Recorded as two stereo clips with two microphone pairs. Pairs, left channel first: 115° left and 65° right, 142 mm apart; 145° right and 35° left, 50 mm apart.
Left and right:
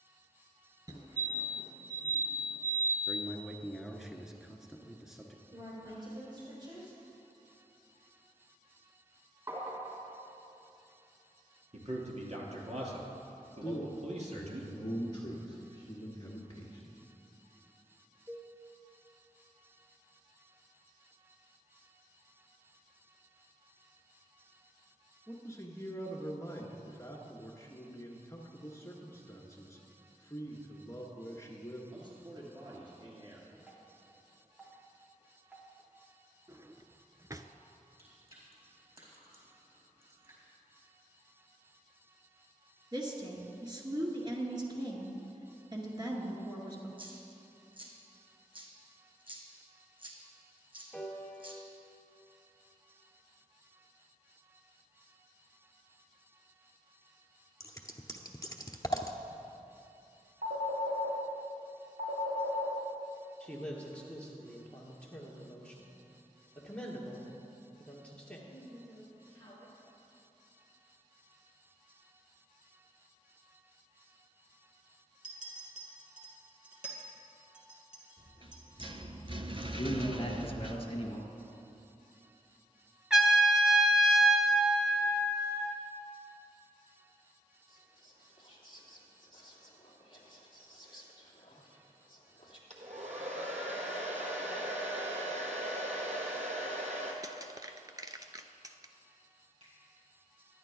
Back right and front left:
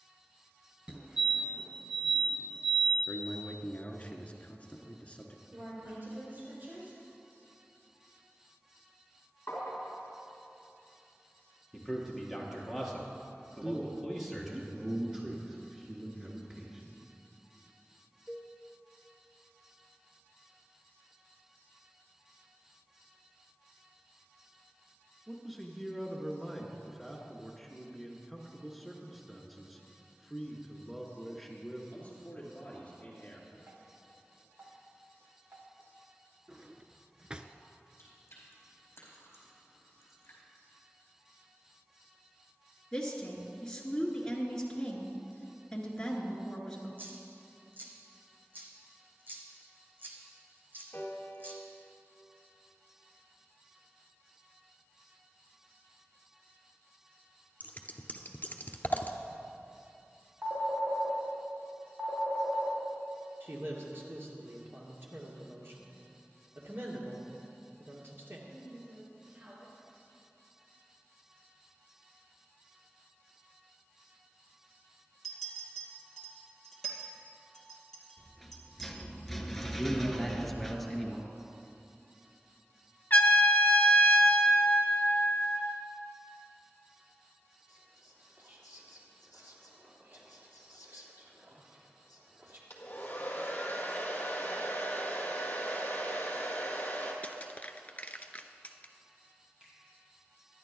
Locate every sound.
0.9 s a fire alarm: 25° right, 2.5 m
3.1 s a man speaking: 145° right, 1.2 m
5.5 s a woman speaking: 10° right, 4 m
9.5 s tapping: 120° right, 3 m
11.7 s a man speaking: 50° right, 2.5 m
13.6 s a man speaking: 100° left, 1.7 m
18.3 s a cowbell: 75° right, 1.2 m
25.3 s a man speaking: 125° left, 1.5 m
31.9 s a man speaking: 100° right, 2 m
33.7 s dripping: 20° left, 3.5 m
36.5 s a drawer: 20° right, 0.5 m
38.0 s chewing: 110° right, 4 m
42.9 s a woman speaking: 80° right, 1.9 m
47.0 s a dropped coin: 10° right, 1.7 m
50.9 s a piano: 155° right, 1.4 m
57.6 s scissors: 175° left, 0.8 m
60.4 s a phone ringing: 45° right, 4.5 m
63.4 s a man speaking: 35° left, 2.5 m
68.5 s a woman speaking: 55° left, 3 m
75.2 s a clink: 65° right, 2 m
78.2 s a rattle: 60° right, 0.7 m
79.8 s a man speaking: 130° left, 1.6 m
83.1 s a trumpet: 140° right, 1.3 m
87.7 s whispering: 65° left, 3.5 m
92.7 s a hair dryer: 95° right, 1.6 m
97.2 s crushing: 110° right, 0.6 m
99.6 s a finger snap: 35° right, 2.5 m